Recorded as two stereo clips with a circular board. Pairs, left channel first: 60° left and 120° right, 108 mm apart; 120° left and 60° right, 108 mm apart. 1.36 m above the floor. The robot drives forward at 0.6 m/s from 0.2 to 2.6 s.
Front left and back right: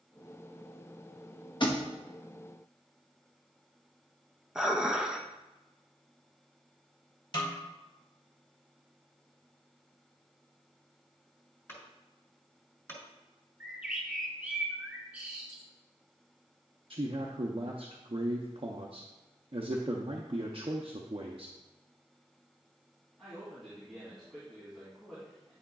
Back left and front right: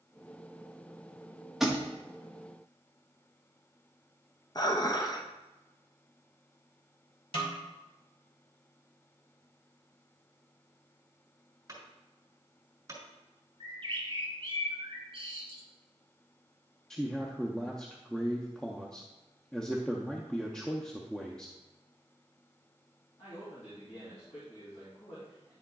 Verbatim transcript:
She had her last grave pause, as if there might be a choice of ways. I opened it again as quickly as I could,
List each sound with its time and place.
1.6 s a thud: 25° left, 1.2 m; by 1.8 s 30° left, 1.1 m
4.5 s dishes clattering: 160° left, 0.6 m
7.3 s a snare drum: 95° left, 1.6 m
11.7 s a clunk: 5° right, 2.5 m
13.6 s a bird: 40° right, 1.9 m
16.9 s a man speaking: 155° right, 0.6 m
23.2 s a man speaking: 145° left, 2.5 m